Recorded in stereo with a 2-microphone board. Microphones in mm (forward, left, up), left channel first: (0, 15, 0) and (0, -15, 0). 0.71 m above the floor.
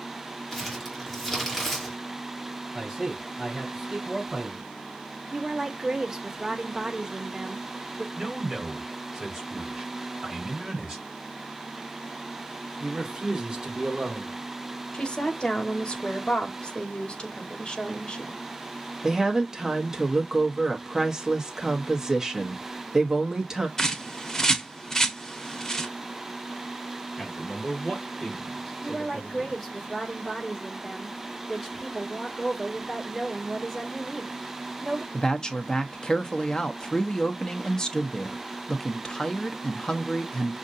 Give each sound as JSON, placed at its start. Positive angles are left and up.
{"t": 0.5, "sound": "crumpling", "side_deg": 5, "distance_m": 2.5}
{"t": 2.7, "sound": "a man speaking", "side_deg": -15, "distance_m": 4.0}
{"t": 5.3, "sound": "a woman speaking", "side_deg": -20, "distance_m": 1.0}
{"t": 8.2, "sound": "a man speaking", "side_deg": -15, "distance_m": 3.0}
{"t": 12.8, "sound": "a man speaking", "side_deg": -20, "distance_m": 2.0}
{"t": 14.9, "sound": "a woman speaking", "side_deg": 35, "distance_m": 1.6}
{"t": 19.0, "sound": "a woman speaking", "side_deg": -15, "distance_m": 1.0}
{"t": 23.8, "sound": "a bird", "side_deg": 15, "distance_m": 0.9}
{"t": 27.2, "sound": "a man speaking", "side_deg": 15, "distance_m": 3.5}
{"t": 28.8, "sound": "a woman speaking", "side_deg": 10, "distance_m": 2.0}
{"t": 35.1, "sound": "a woman speaking", "side_deg": 25, "distance_m": 0.8}